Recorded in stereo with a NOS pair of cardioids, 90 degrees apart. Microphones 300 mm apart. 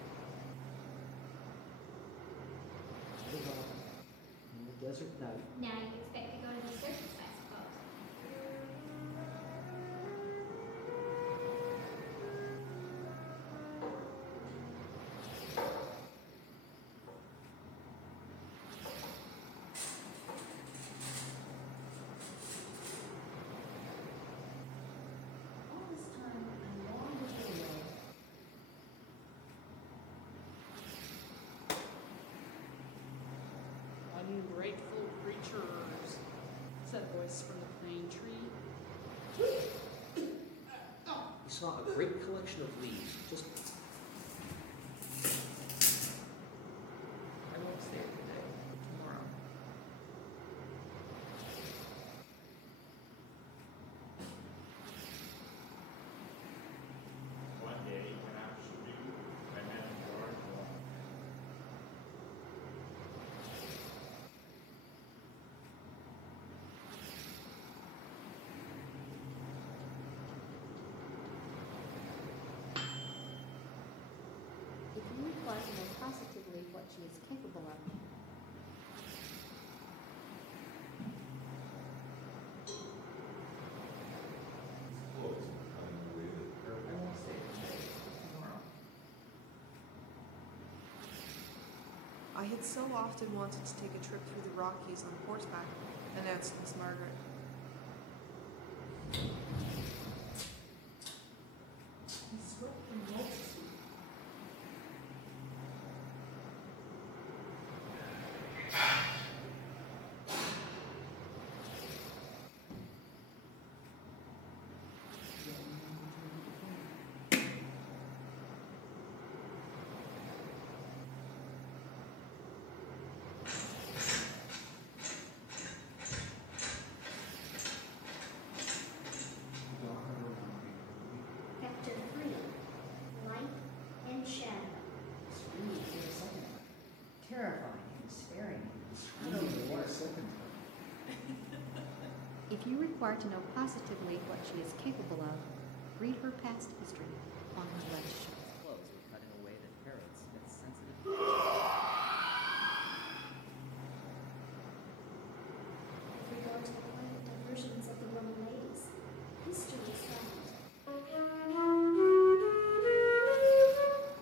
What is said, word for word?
क्या सुटणार नाही स्पेक्टिकल दिसत Ungrateful creatures, said a voice from the plane tree. He saw a great collection of leaves. Just I won't stay today. Tomorrow. One day, when I was shooting, I met a George. If you apply more positively what she is capable of. Close. I won't say it today. Tomorrow. I had so often wanted to take a trip through the Rockies on horseback, announced Miss Margaret. He swept the multitude. Terrifying and sparing. I don't know what a second time. If you require to know positively what she is capable of, read her past history on her left shoulder. His clothes were cut in a way that heralds Smith's sensitive. With regard to the private diversions of the Roman ladies, history is silent.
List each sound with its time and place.
3.2 s a man speaking: 5° left, 0.8 m
5.5 s a woman speaking: 55° right, 1.8 m
8.1 s a flute: 70° left, 2.0 m
13.8 s a clink: 50° left, 1.8 m
19.7 s cutlery clinking: 40° right, 2.5 m
25.7 s a woman speaking: 40° right, 2 m
31.7 s a gunshot: 35° left, 0.8 m
34.1 s a woman speaking: 65° left, 0.8 m
39.4 s a shout: 65° right, 1.3 m
41.5 s a man speaking: 35° left, 0.9 m
43.6 s tearing paper: 50° left, 2 m
47.5 s a woman speaking: 45° left, 0.9 m
54.2 s a snare drum: 35° right, 2 m
57.6 s a man speaking: 50° left, 1.7 m
68.5 s a microwave: 20° right, 0.9 m
75.0 s a woman speaking: 10° left, 0.7 m
77.9 s a whoosh: 5° right, 2.5 m
82.7 s a cowbell: 50° left, 2 m
84.9 s a man speaking: 65° right, 2.5 m
86.8 s a woman speaking: 10° right, 1.3 m
92.3 s a woman speaking: 60° right, 0.6 m
98.9 s chewing: 50° left, 2.5 m
102.3 s a woman speaking: 60° right, 1.8 m
107.9 s a hiss: 5° right, 1.6 m
110.3 s an explosion: 20° right, 2 m
112.7 s an explosion: 30° left, 3 m
115.4 s a woman speaking: 25° left, 2.5 m
117.3 s hammering: 40° left, 0.6 m
123.5 s a squeak: 5° left, 1.9 m
129.7 s a man speaking: 30° left, 2.5 m
131.6 s a woman speaking: 25° left, 2.5 m
135.3 s a man speaking: straight ahead, 1.4 m
138.9 s a man speaking: 10° left, 1.3 m
141.1 s a giggle: 50° left, 0.9 m
142.5 s a woman speaking: 50° right, 0.6 m
148.4 s a man speaking: 40° left, 0.6 m
151.1 s a shout: 15° right, 1.2 m
156.2 s a woman speaking: 30° left, 1.2 m
160.9 s a flute: 20° left, 0.9 m